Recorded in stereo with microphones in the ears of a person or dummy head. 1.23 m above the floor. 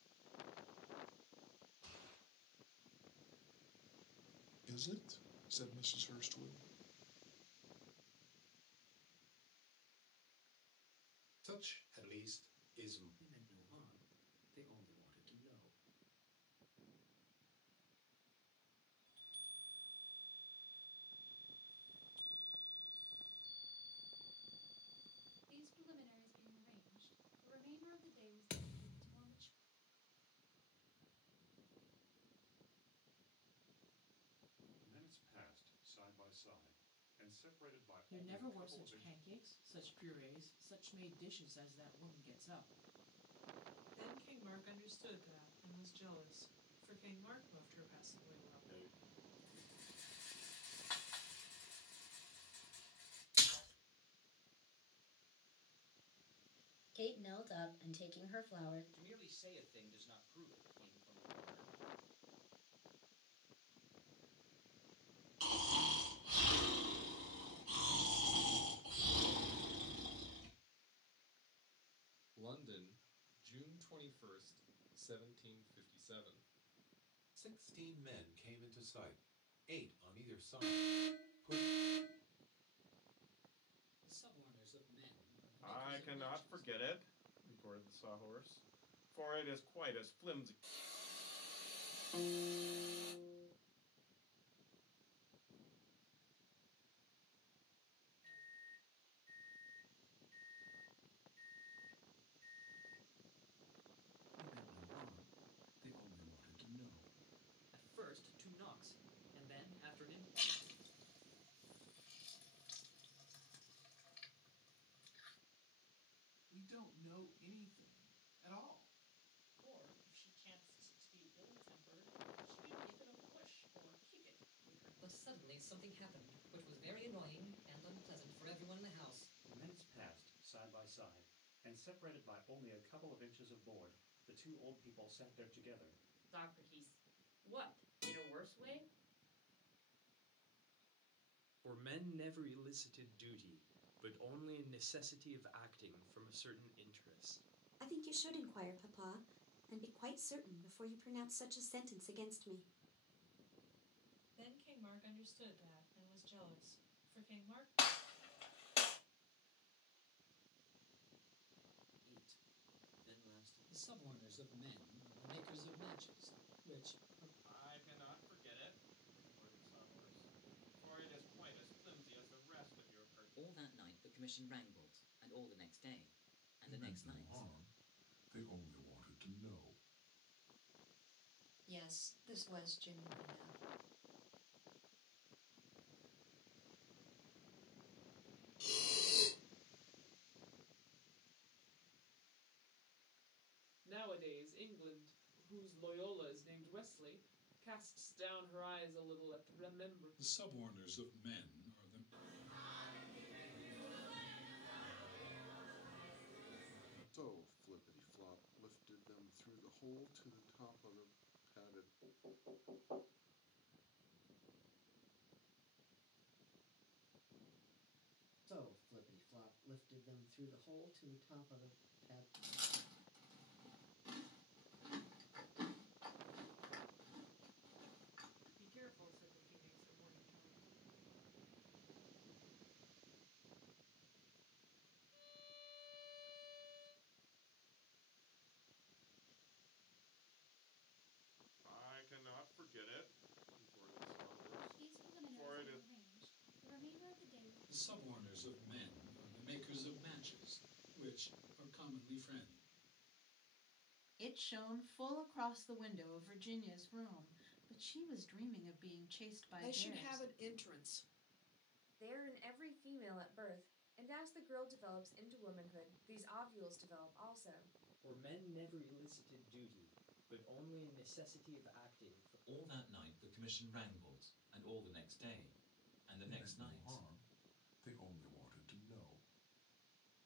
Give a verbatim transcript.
"Is it?" said Missus Hurstwood. Such, at least, is... They meant no harm. They only wanted to know. These preliminaries being arranged, the remainder of the day was dedicated to more mature... Minutes passed side by side, and separated by... There never were such pancakes, such purees, such made dishes as that woman gets up. Then King Mark understood that, and was jealous, for King Mark loved her passably well. No. Kate knelt up, and taking her flower... To merely say a thing does not prove it came from a woman. London, June twenty-first, seventeen fifty-seven. Sixteen men came into sight, eight on either side. Put... The sawhorners of men. I cannot forget it, retorted the sawhorse, for it is quite as flimsy. First, two knocks, and then, after an in... We don't know anything at all. Or, if she chances to be ill-tempered, she could give it a push or kick it with her. But suddenly something happened, which was very annoying and unpleasant for everyone in the house. Minutes passed, side by side, and separated by only a couple of inches of board, the two old people sat there together. Doctor Heath, what? In a worse way? For men never elicited duty, but only a necessity of acting from a certain interest. I think you should inquire, Papa, and be quite certain before you pronounce such a sentence against me. Then King Mark understood that, and was jealous, for King Mark... Eight. Then last... The sub-warners of men, the makers of matches, which... I cannot forget it, retorted the sawhorse, for it is quite as flimsy as the rest of your person. All that night the commission wrangled, and all the next day, and the they next night. Harm. They only wanted to know. Yes, this was genuine enough. Nowadays, England, whose Loyola is named Wesley, casts down her eyes a little at the remembrance. The sub-warners of men are the... So, Flippity-Flop lifted them through the hole to the top of the padded... So, Flippity-Flop lifted them through the hole to the top of the pad... Careful, said the Phoenix at morning time. I cannot forget it, reported the sawhorse. These preliminaries were arranged. The remainder of the day was... The sub-warners of men are the makers of matches, which are commonly friends. It shone full across the window of Virginia's room, but she was dreaming of being chased by bears. I should have an entrance. They're in every female at birth, and as the girl develops into womanhood, these ovules develop also. For men never elicited duty, but only a necessity of acting. All that night the commission wrangled, and all the next day, and the they next night. No harm. They only wanted to know.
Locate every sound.
1.8 s a gunshot: 85° right, 2.5 m
4.7 s a man speaking: 40° left (ahead or behind), 0.5 m
11.4 s a man speaking: 65° right (ahead or behind), 1.3 m
13.2 s a man speaking: 65° right (ahead or behind), 1.6 m
19.1 s a chime: 70° right (ahead or behind), 2.5 m
25.5 s a woman speaking: 60° right (ahead or behind), 2 m
28.5 s a thud: 25° left (ahead or behind), 0.5 m
34.8 s a man speaking: 65° right (ahead or behind), 1.7 m
38.1 s a woman speaking: 75° right (ahead or behind), 1.5 m
44.0 s a woman speaking: 65° right (ahead or behind), 2 m
48.7 s a rattle: 15° left (ahead or behind), 0.8 m
53.3 s a splash: 20° right (ahead or behind), 0.8 m
57.0 s a woman speaking: 45° left (ahead or behind), 0.8 m
58.9 s a man speaking: 45° right (ahead or behind), 1.5 m
65.4 s snoring: 55° right (ahead or behind), 2.5 m
72.4 s a man speaking: 25° right (ahead or behind), 0.6 m
77.4 s a man speaking: 60° right (ahead or behind), 3 m
80.6 s an alarm: 70° right (ahead or behind), 2.0 m
84.0 s a man speaking: 65° right (ahead or behind), 1.4 m
85.6 s a man speaking: 15° left (ahead or behind), 0.6 m
90.6 s a hiss: 60° right (ahead or behind), 1.6 m
92.1 s a guitar: 5° right (ahead or behind), 1.0 m
98.2 s a microwave: 50° right (ahead or behind), 1.6 m
104.4 s a man speaking: 60° right (ahead or behind), 2.5 m
107.7 s a man speaking: 75° right (ahead or behind), 0.6 m
110.3 s a splash: 5° left (ahead or behind), 1.0 m
116.5 s a man speaking: 55° right (ahead or behind), 2 m
119.6 s a woman speaking: 65° right (ahead or behind), 1.6 m
125.0 s a man speaking: 60° right (ahead or behind), 2 m
129.5 s a man speaking: 85° right, 1.4 m
136.3 s a man speaking: 70° right (ahead or behind), 1.6 m
138.0 s a guitar: 65° right (ahead or behind), 2.5 m
141.6 s a man speaking: 85° right, 0.5 m
147.8 s a woman speaking: 15° right (ahead or behind), 0.6 m
154.4 s a woman speaking: 45° right (ahead or behind), 1.5 m
157.8 s a gunshot: 40° left (ahead or behind), 0.6 m
162.1 s a man speaking: 75° right (ahead or behind), 2 m
163.7 s a man speaking: 20° right (ahead or behind), 0.7 m
167.4 s a man speaking: 75° right (ahead or behind), 2.5 m
173.4 s a man speaking: 50° left (ahead or behind), 0.6 m
176.7 s a man speaking: 80° right, 2 m
181.7 s a woman speaking: 25° right (ahead or behind), 0.9 m
188.6 s breathing: 50° left (ahead or behind), 0.9 m
193.8 s a woman speaking: 85° right, 2 m
200.2 s a man speaking: 55° left (ahead or behind), 0.9 m
202.1 s singing: 40° right (ahead or behind), 0.8 m
207.1 s a man speaking: 70° left (ahead or behind), 0.5 m
212.0 s knocking: 65° right (ahead or behind), 2.5 m
218.5 s a man speaking: 25° right (ahead or behind), 0.9 m
222.3 s chewing: 25° right (ahead or behind), 1.1 m
228.6 s a woman speaking: 75° right (ahead or behind), 1.8 m
235.1 s a violin: 60° right (ahead or behind), 1.5 m
241.6 s a man speaking: 60° right (ahead or behind), 0.7 m
244.8 s a woman speaking: 35° right (ahead or behind), 1.6 m
247.7 s a man speaking: 65° right (ahead or behind), 1.7 m
254.2 s a woman speaking: 5° right (ahead or behind), 1.2 m
259.6 s a woman speaking: 45° left (ahead or behind), 0.7 m
262.0 s a woman speaking: 20° right (ahead or behind), 0.8 m
268.0 s a man speaking: 75° right (ahead or behind), 1.1 m
272.5 s a man speaking: 80° right, 3 m
276.3 s a man speaking: 20° left (ahead or behind), 0.8 m